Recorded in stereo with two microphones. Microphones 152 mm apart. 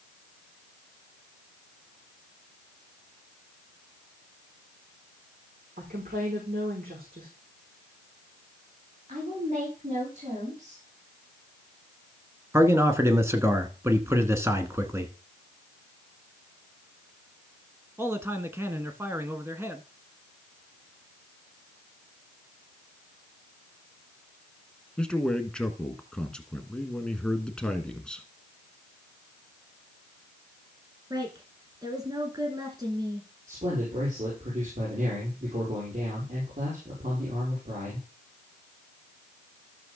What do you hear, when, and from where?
5.8 s a woman speaking: 75° right (ahead or behind), 6.5 m
9.1 s a woman speaking: 50° right (ahead or behind), 7.5 m
12.5 s a man speaking: 20° right (ahead or behind), 1.3 m
18.0 s a man speaking: 15° right (ahead or behind), 1.1 m
25.0 s a man speaking: 5° left (ahead or behind), 1.2 m
31.1 s a woman speaking: 25° right (ahead or behind), 1.6 m
33.5 s a man speaking: 60° right (ahead or behind), 6 m